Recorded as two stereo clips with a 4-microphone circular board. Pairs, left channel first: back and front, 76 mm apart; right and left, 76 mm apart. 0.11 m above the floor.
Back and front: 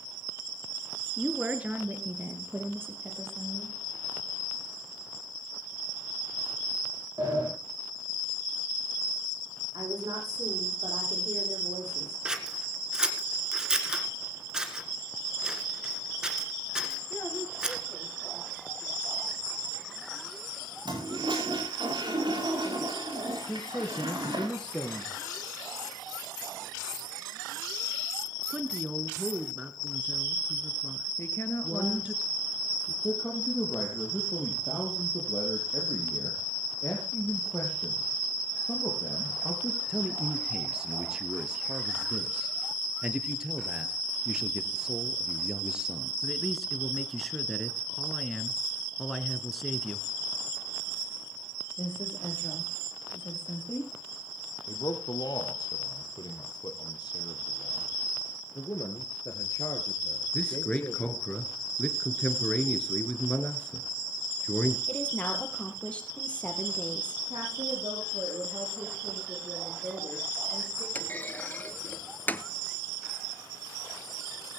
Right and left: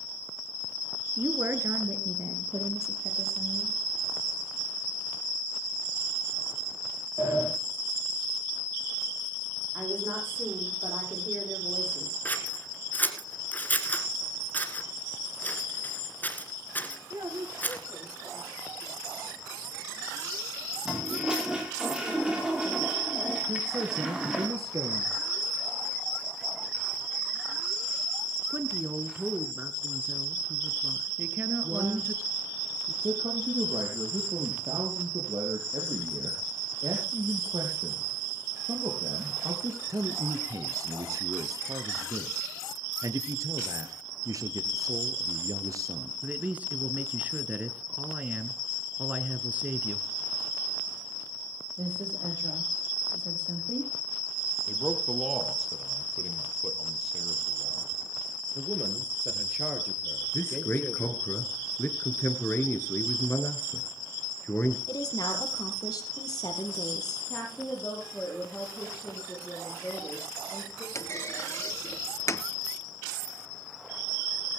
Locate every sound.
1.2 s a woman speaking: 80° left, 1.5 m; by 3.8 s 55° left, 4.5 m
7.2 s a sliding door: 30° left, 9.5 m
9.7 s a woman speaking: 30° left, 8.5 m
12.2 s scissors: 65° right, 1.7 m
17.1 s a woman speaking: 100° left, 6.5 m
20.9 s a toilet flushing: 10° left, 4.5 m
23.5 s a man speaking: 100° left, 2.5 m
28.5 s a woman speaking: 60° left, 1.4 m
31.2 s a woman speaking: 140° left, 2.5 m
33.0 s a man speaking: 105° left, 4 m
39.9 s a man speaking: 75° left, 1.7 m
46.2 s a man speaking: 95° left, 1.1 m
51.8 s a woman speaking: 120° left, 5 m
54.7 s a man speaking: straight behind, 2.5 m
58.5 s a man speaking: 175° left, 2 m
60.3 s a man speaking: 115° right, 1.5 m
64.9 s a woman speaking: 110° right, 3 m
67.3 s a woman speaking: 10° right, 5 m
71.0 s a clunk: 120° right, 0.8 m